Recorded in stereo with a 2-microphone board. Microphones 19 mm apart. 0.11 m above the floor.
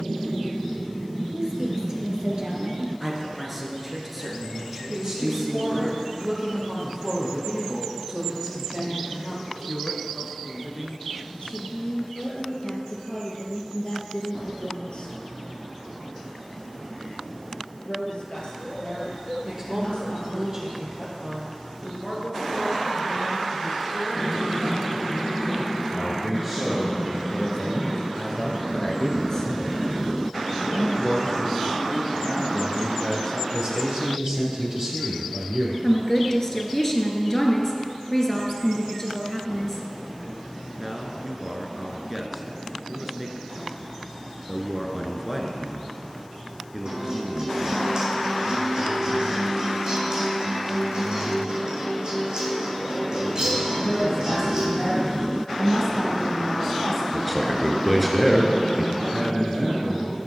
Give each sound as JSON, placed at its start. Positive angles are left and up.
{"t": 1.3, "sound": "a woman speaking", "side_deg": -40, "distance_m": 2.0}
{"t": 3.0, "sound": "a man speaking", "side_deg": -15, "distance_m": 2.0}
{"t": 4.9, "sound": "a woman speaking", "side_deg": -40, "distance_m": 3.0}
{"t": 9.4, "sound": "a man speaking", "side_deg": -20, "distance_m": 1.2}
{"t": 11.3, "sound": "a woman speaking", "side_deg": 55, "distance_m": 2.0}
{"t": 17.8, "sound": "a woman speaking", "side_deg": 50, "distance_m": 2.0}
{"t": 19.4, "sound": "a woman speaking", "side_deg": -35, "distance_m": 3.0}
{"t": 22.0, "sound": "a man speaking", "side_deg": 0, "distance_m": 1.8}
{"t": 25.9, "sound": "a man speaking", "side_deg": -10, "distance_m": 2.0}
{"t": 27.3, "sound": "a man speaking", "side_deg": 35, "distance_m": 1.7}
{"t": 30.6, "sound": "a man speaking", "side_deg": 25, "distance_m": 2.5}
{"t": 33.5, "sound": "a man speaking", "side_deg": -45, "distance_m": 2.5}
{"t": 35.8, "sound": "a woman speaking", "side_deg": 25, "distance_m": 1.4}
{"t": 40.8, "sound": "a man speaking", "side_deg": -10, "distance_m": 1.2}
{"t": 46.9, "sound": "a guitar", "side_deg": -40, "distance_m": 2.5}
{"t": 53.8, "sound": "a woman speaking", "side_deg": 5, "distance_m": 3.0}
{"t": 57.1, "sound": "a man speaking", "side_deg": 10, "distance_m": 1.4}
{"t": 59.0, "sound": "a man speaking", "side_deg": 55, "distance_m": 2.5}